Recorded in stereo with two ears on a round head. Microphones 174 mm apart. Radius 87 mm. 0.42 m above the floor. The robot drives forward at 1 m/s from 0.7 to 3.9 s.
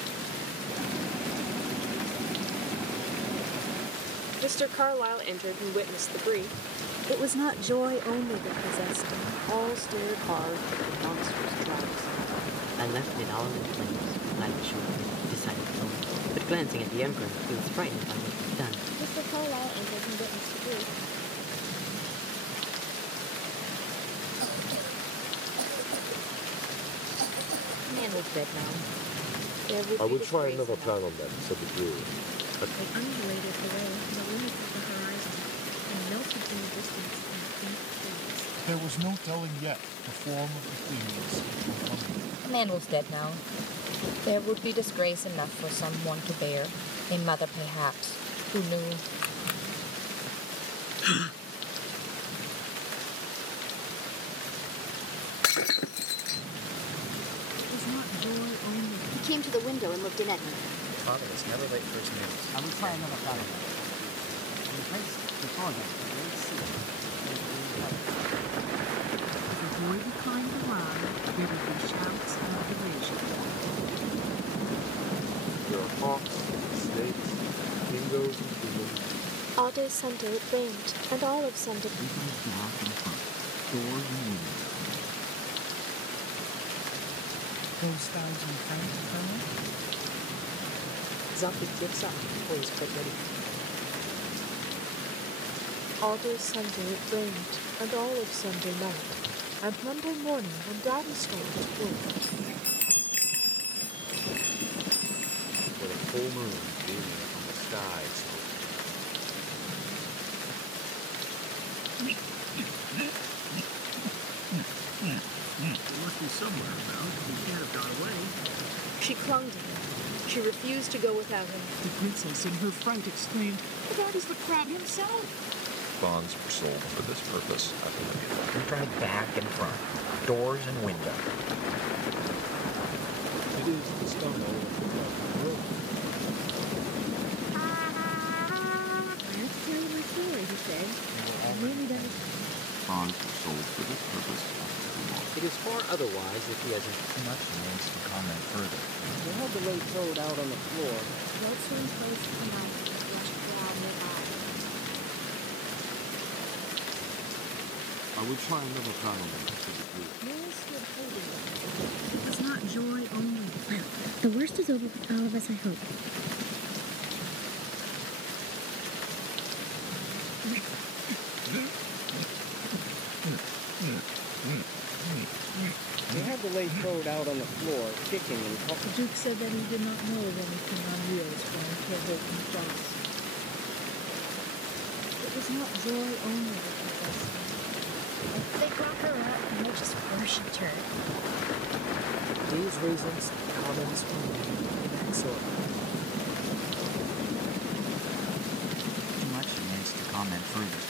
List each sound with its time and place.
4.4 s a woman speaking: 35° right (ahead or behind)
7.1 s a woman speaking: 25° right (ahead or behind)
9.5 s a woman speaking: 20° right (ahead or behind)
12.8 s a man speaking: 5° right (ahead or behind)
19.0 s a woman speaking: 25° left (ahead or behind)
24.4 s a cough: 70° right (ahead or behind)
27.9 s a woman speaking: 35° right (ahead or behind)
30.0 s a man speaking: 30° left (ahead or behind)
32.8 s a woman speaking: 45° left (ahead or behind)
38.6 s a man speaking: 35° right (ahead or behind)
42.4 s a woman speaking: 25° left (ahead or behind)
49.2 s a camera shutter: 90° left
51.0 s a gasp: 65° left (ahead or behind)
55.4 s breaking glass: 80° left
57.6 s a woman speaking: 80° left
59.1 s a woman speaking: 20° left (ahead or behind)
60.9 s a man speaking: 60° right (ahead or behind)
62.5 s a man speaking: 20° left (ahead or behind)
69.5 s a woman speaking: 65° right (ahead or behind)
75.7 s a man speaking: 15° left (ahead or behind)
79.6 s a woman speaking: 25° right (ahead or behind)
82.0 s a man speaking: 15° left (ahead or behind)
87.8 s a man speaking: 50° left (ahead or behind)
91.3 s a man speaking: 25° left (ahead or behind)
96.0 s a woman speaking: 15° right (ahead or behind)
102.2 s a chime: 10° left (ahead or behind)
105.8 s a man speaking: 15° right (ahead or behind)
112.0 s a squeak: 45° right (ahead or behind)
115.9 s a man speaking: 75° right (ahead or behind)
119.0 s a woman speaking: 35° right (ahead or behind)
121.8 s a woman speaking: 40° right (ahead or behind)
126.0 s a man speaking: 60° right (ahead or behind)
128.5 s a man speaking: 5° left (ahead or behind)
133.6 s a man speaking: 35° right (ahead or behind)
137.5 s a trumpet: 70° left (ahead or behind)
139.3 s a woman speaking: 50° right (ahead or behind)
141.1 s a man speaking: 60° left (ahead or behind)
142.9 s a man speaking: centre (ahead or behind)
145.4 s a man speaking: 25° left (ahead or behind)
147.1 s a man speaking: 15° left (ahead or behind)
149.2 s a man speaking: 15° right (ahead or behind)
151.3 s a woman speaking: 70° right (ahead or behind)
158.2 s a man speaking: 35° right (ahead or behind)
160.2 s a woman speaking: 40° left (ahead or behind)
162.1 s a woman speaking: 80° left
163.7 s a woman speaking: 55° right (ahead or behind)
170.4 s a squeak: 75° right (ahead or behind)
176.1 s a man speaking: 10° left (ahead or behind)
178.8 s a woman speaking: 35° left (ahead or behind)
185.2 s a woman speaking: 20° right (ahead or behind)
188.6 s a woman speaking: 60° right (ahead or behind)
192.4 s a man speaking: 15° right (ahead or behind)
199.2 s a man speaking: 15° right (ahead or behind)